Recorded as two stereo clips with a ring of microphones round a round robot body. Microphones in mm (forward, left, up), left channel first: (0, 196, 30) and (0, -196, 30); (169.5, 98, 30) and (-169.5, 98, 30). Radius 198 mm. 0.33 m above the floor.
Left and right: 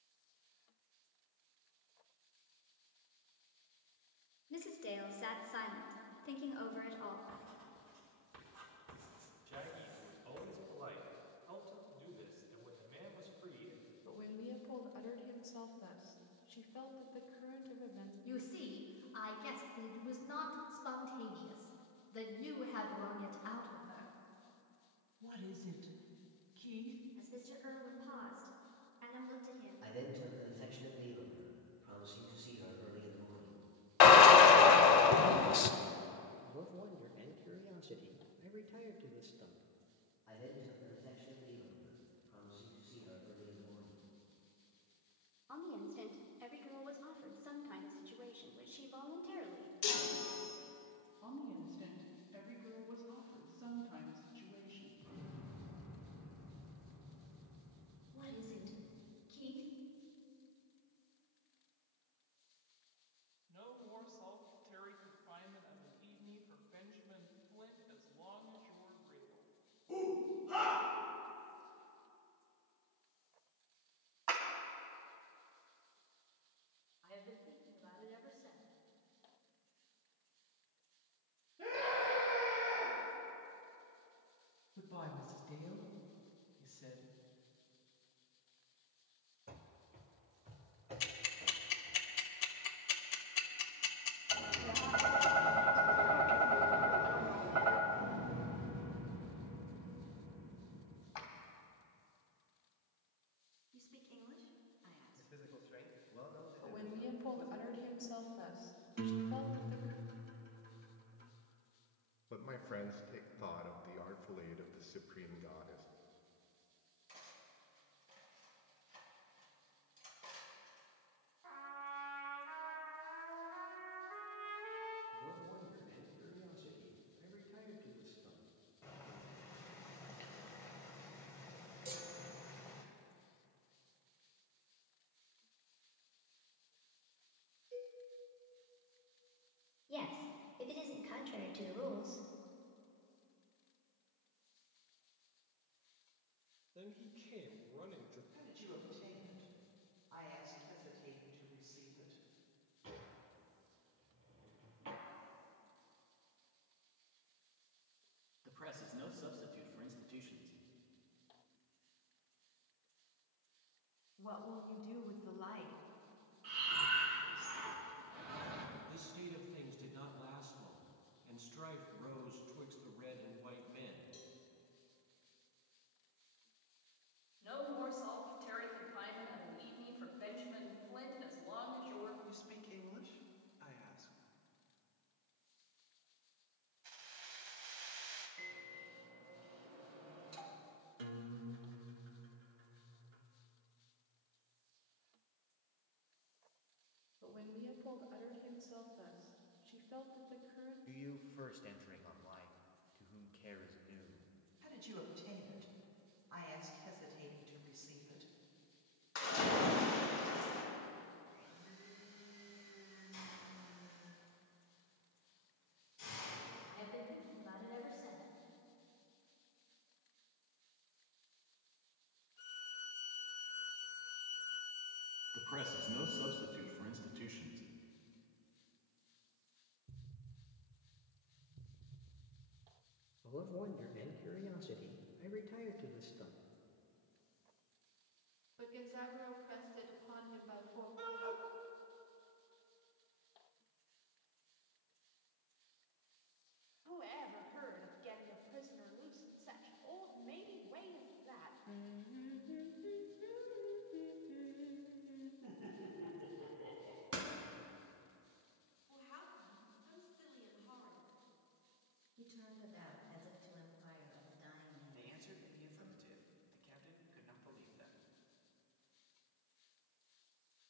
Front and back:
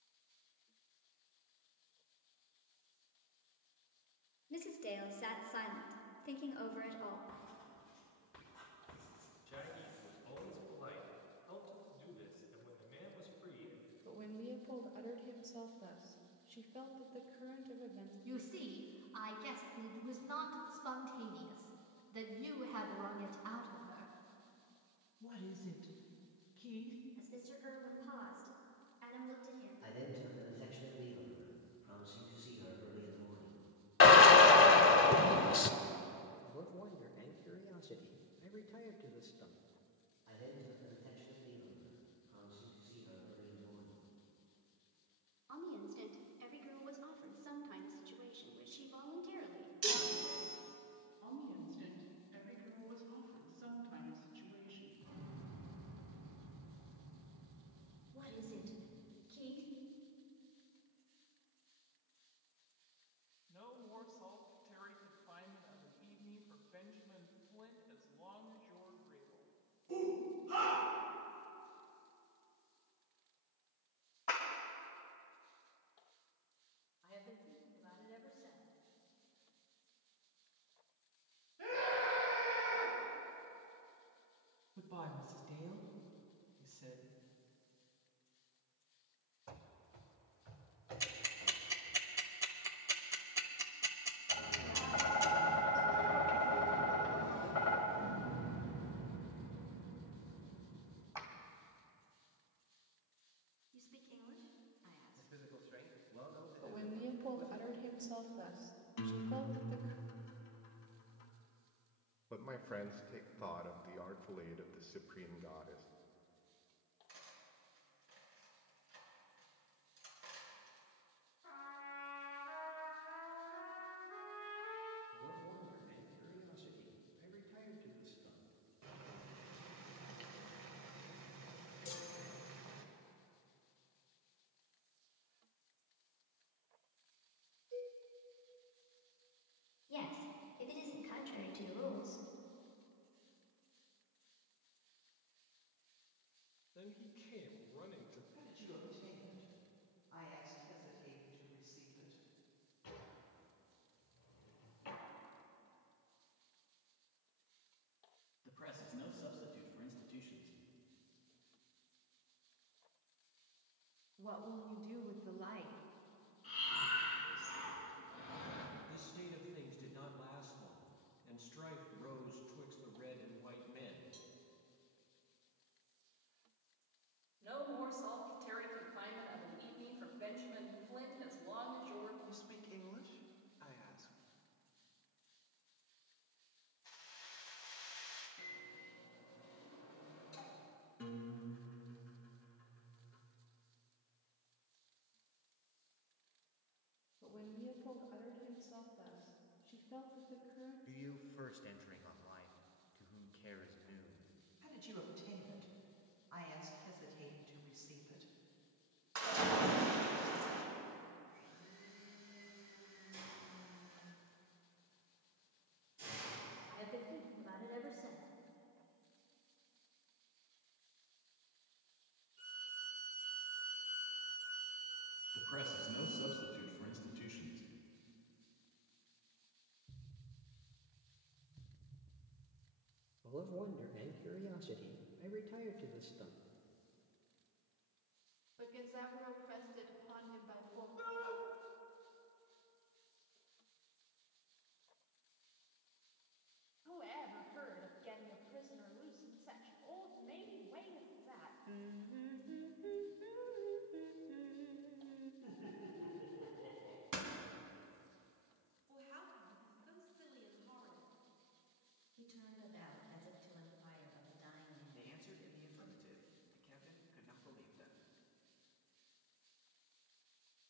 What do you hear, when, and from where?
4.5 s a woman speaking: 50° left, 1.3 m
7.3 s writing: 90° right, 5 m
9.5 s a man speaking: 40° right, 3.5 m
14.1 s a woman speaking: 115° left, 1.5 m
18.2 s a woman speaking: 145° left, 3 m
25.2 s a woman speaking: 85° right, 2.0 m
27.1 s a woman speaking: 135° right, 3 m
29.8 s a man speaking: 105° right, 3 m
34.0 s a drill: 55° left, 1.1 m
36.5 s a man speaking: 60° right, 1.1 m
40.3 s a man speaking: 175° left, 3.5 m
45.5 s a woman speaking: 175° right, 1.9 m
49.8 s a chime: 135° left, 1.6 m
51.2 s a woman speaking: 170° right, 4 m
55.0 s an explosion: 175° right, 2 m
58.1 s a woman speaking: 120° left, 4 m
63.5 s a woman speaking: 90° right, 1.9 m
69.9 s a shout: 175° right, 1.9 m
74.3 s a clap: 70° right, 3 m
77.0 s a woman speaking: 90° right, 4 m
81.6 s a scream: 165° right, 5 m
84.8 s a woman speaking: 150° left, 2.5 m
89.5 s running footsteps: 160° right, 1.3 m; by 92.0 s 165° right, 4.5 m
91.0 s ticking: 100° left, 1.1 m
94.3 s tapping: 45° right, 2.5 m
97.9 s an explosion: 160° right, 4.5 m
101.2 s a clap: 100° left, 2 m
103.7 s a woman speaking: 140° right, 2.5 m
105.2 s a man speaking: 140° left, 1.8 m
106.6 s a woman speaking: 115° left, 2 m
109.0 s a guitar: 20° right, 1.2 m
112.3 s a man speaking: 80° left, 0.9 m
117.1 s cutlery clinking: 160° right, 3.5 m
121.4 s a trumpet: 55° right, 2 m
125.1 s a man speaking: 170° right, 5.5 m
128.8 s boiling: 170° left, 1.3 m
131.8 s a chime: 30° right, 1.1 m
137.7 s a cowbell: 155° right, 5.5 m
139.9 s a woman speaking: 5° right, 1.7 m
146.8 s a man speaking: 35° right, 1.0 m
148.3 s a woman speaking: 115° right, 4 m
152.8 s a drawer: 30° right, 3 m
158.4 s a man speaking: 75° right, 3.5 m
164.2 s a woman speaking: 130° left, 1.7 m
166.4 s breathing: 70° right, 3.5 m
168.8 s a man speaking: 80° right, 3 m
174.1 s a cowbell: 165° left, 3.5 m
177.4 s a woman speaking: 125° left, 5 m
182.2 s a woman speaking: 65° left, 1.4 m
186.8 s keys jangling: 80° right, 1.5 m
188.4 s a microwave: 80° right, 3.5 m
191.0 s a guitar: 85° right, 2.0 m
197.2 s a woman speaking: 85° right, 4.5 m
200.9 s a man speaking: 30° left, 1.1 m
204.6 s a woman speaking: 125° right, 4.5 m
209.2 s a splash: 150° left, 4.5 m
211.3 s a blender: 140° right, 4 m
213.1 s a hiss: 135° left, 5.5 m
216.7 s a woman speaking: 120° left, 2.5 m
222.4 s a violin: 135° left, 2 m
225.3 s a man speaking: 55° right, 3 m
229.9 s an explosion: 110° right, 0.5 m
233.2 s a man speaking: 125° left, 1.1 m
238.6 s a woman speaking: 135° right, 1.6 m
241.0 s a shout: 45° right, 3.5 m
246.8 s a woman speaking: 95° right, 1.4 m
251.7 s singing: 155° left, 1.1 m
255.4 s laughter: 130° right, 4 m
257.1 s a door slam: 145° right, 2.5 m
258.9 s a woman speaking: 120° left, 4.5 m
262.2 s a woman speaking: 150° right, 5.5 m
264.9 s a man speaking: 85° right, 3 m